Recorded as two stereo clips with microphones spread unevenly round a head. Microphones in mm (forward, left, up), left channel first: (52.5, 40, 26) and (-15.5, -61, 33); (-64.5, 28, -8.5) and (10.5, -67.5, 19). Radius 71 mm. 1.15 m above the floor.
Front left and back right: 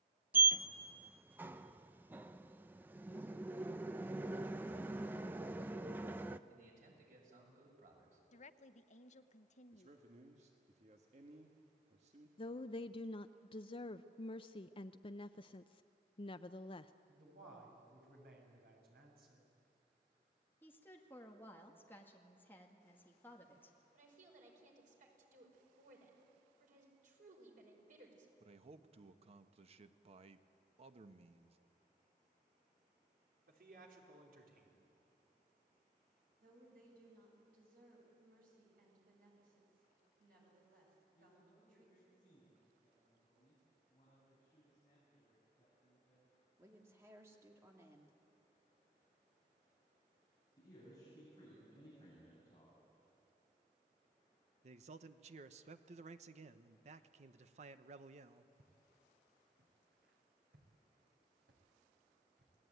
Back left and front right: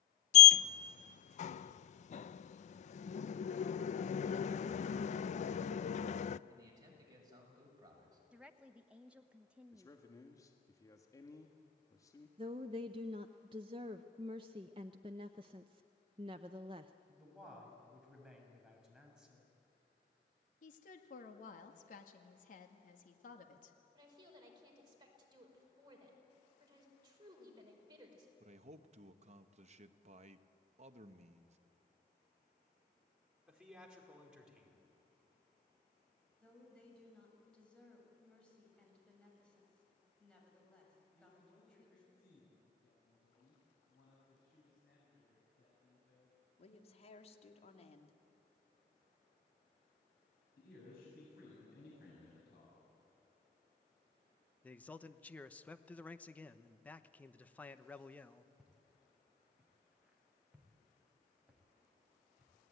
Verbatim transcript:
In the attempt to get some food products. Directly, the angel His continued. revenues, if he has any, pursuit. Though they do not deserve mercy and beneficence, nevertheless. The why would remain without an answer. He stood for a while, scratching his head as he thought of it. But I feel that I can't expect to do it before then, for it has truly been a bitter disappointment. But I hope to accomplish it by other means. A theatrical entertainer. Though they do not deserve mercy and beneficence, nevertheless, God will treat them. William's hair stood on end. The ears should be free from any framing at the top. The exultant cheer swept through the ranks again, and back came the defiant rebel yell.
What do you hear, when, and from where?
0.3 s a sliding door: 160° left, 0.5 m
6.5 s a man speaking: 110° right, 7 m
8.3 s a woman speaking: 35° left, 1.0 m
9.7 s a man speaking: 170° right, 1.6 m
12.4 s a woman speaking: 5° left, 0.5 m
17.1 s a man speaking: 135° right, 6.5 m
20.6 s a woman speaking: 130° left, 1.9 m
23.9 s a woman speaking: 105° right, 5.5 m
28.4 s a man speaking: 85° right, 1.1 m
33.5 s a man speaking: 135° right, 4.5 m
36.4 s a woman speaking: 150° right, 8 m
41.1 s a man speaking: 120° left, 7 m
46.6 s a woman speaking: 165° left, 2 m
50.6 s a man speaking: 120° left, 8 m
54.6 s a man speaking: 160° right, 1.0 m
58.6 s footsteps: 135° right, 3.5 m; by 62.5 s 130° right, 5.5 m